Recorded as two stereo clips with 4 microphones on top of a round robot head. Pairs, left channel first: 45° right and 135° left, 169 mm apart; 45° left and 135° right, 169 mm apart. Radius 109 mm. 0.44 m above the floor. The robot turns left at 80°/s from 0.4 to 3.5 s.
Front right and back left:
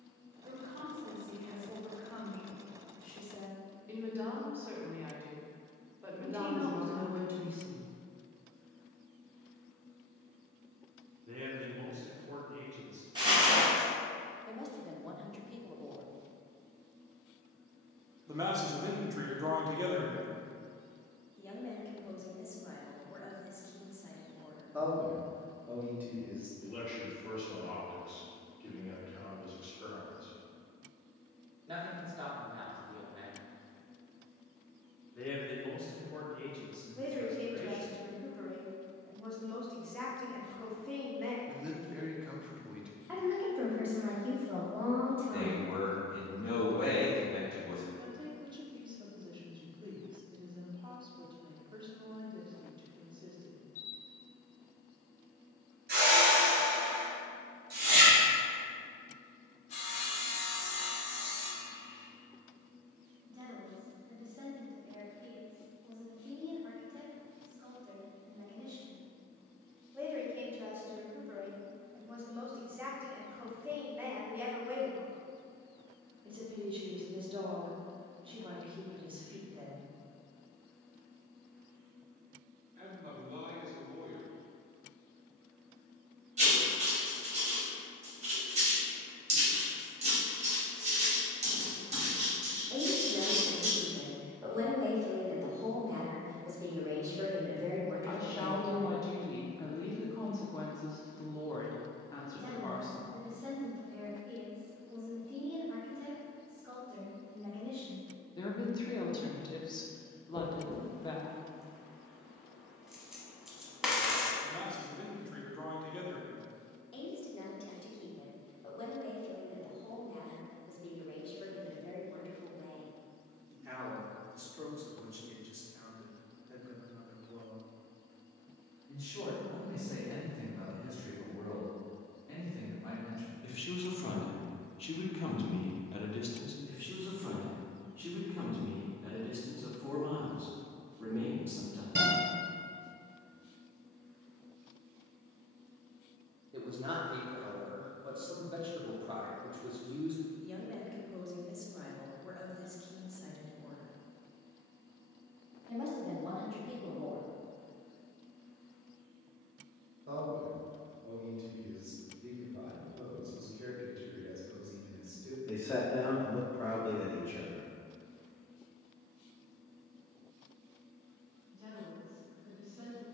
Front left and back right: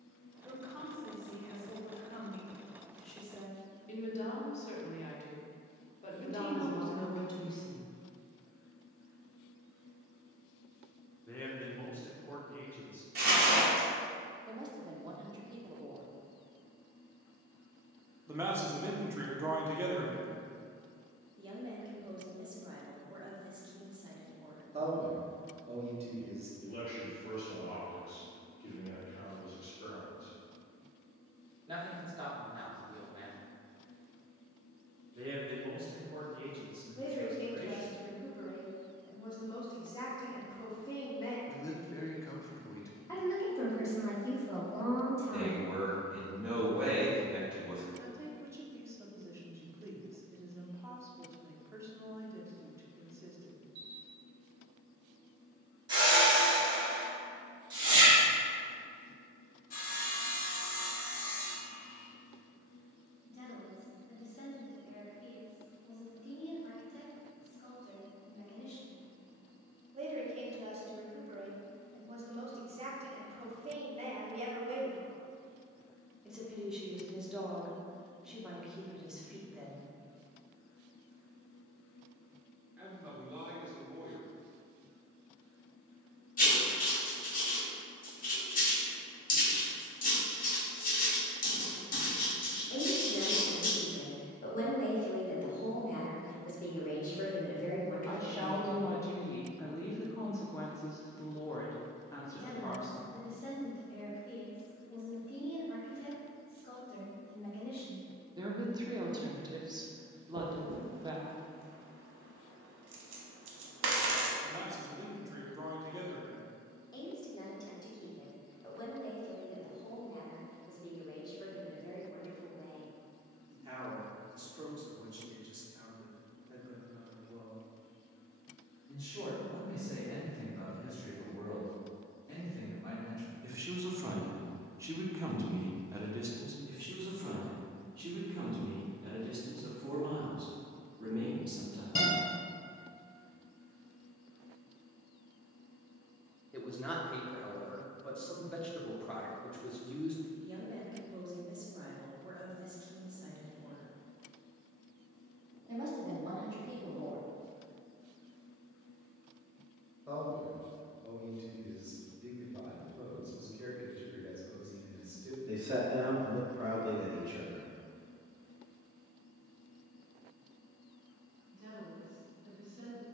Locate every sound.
0.4 s a woman speaking: 170° left, 1.3 m; by 3.6 s 75° right, 1.3 m
3.9 s a woman speaking: 60° left, 1.0 m
6.2 s a woman speaking: 70° left, 1.0 m
11.3 s a man speaking: 120° left, 1.1 m
13.2 s crumpling: 165° right, 1.1 m
14.5 s a woman speaking: 140° right, 0.7 m
18.3 s a man speaking: 170° left, 0.8 m
21.4 s a woman speaking: 110° right, 1.0 m
24.7 s a man speaking: 155° right, 1.1 m
26.6 s a man speaking: 25° left, 1.7 m
31.7 s a man speaking: straight behind, 1.7 m
35.1 s a man speaking: 125° right, 1.4 m
37.0 s a woman speaking: 35° left, 1.2 m
41.5 s a man speaking: 60° left, 0.8 m
43.1 s a woman speaking: 75° left, 1.3 m
45.3 s a man speaking: 50° right, 1.6 m
48.0 s a woman speaking: 165° left, 0.8 m
53.8 s a camera shutter: 85° right, 1.4 m
55.9 s a whoosh: 165° left, 1.5 m
59.7 s sawing: 5° left, 0.9 m
63.3 s a woman speaking: 75° left, 1.6 m
69.9 s a woman speaking: 155° right, 1.1 m
76.2 s a woman speaking: 145° left, 1.0 m
82.8 s a man speaking: 150° left, 1.2 m
86.4 s writing: 85° left, 1.4 m
92.7 s a woman speaking: 65° left, 1.4 m
98.1 s a woman speaking: 5° right, 0.8 m
102.3 s a woman speaking: 90° left, 1.5 m
108.4 s a woman speaking: 90° right, 0.8 m
110.3 s a dropped coin: 140° right, 0.7 m
114.4 s a man speaking: 120° right, 0.9 m
116.9 s a woman speaking: 10° right, 1.1 m
123.5 s a man speaking: 170° right, 1.5 m
128.9 s a man speaking: straight ahead, 1.2 m
133.4 s a man speaking: 70° right, 0.8 m
136.7 s a man speaking: 165° right, 1.3 m
141.9 s a guitar: 105° left, 2.0 m
146.5 s a man speaking: 125° left, 0.9 m
150.4 s a woman speaking: 135° right, 1.2 m
155.7 s a woman speaking: 170° left, 1.6 m
160.1 s a man speaking: 150° left, 1.6 m
165.5 s a man speaking: 110° right, 1.4 m
171.5 s a woman speaking: 165° right, 1.8 m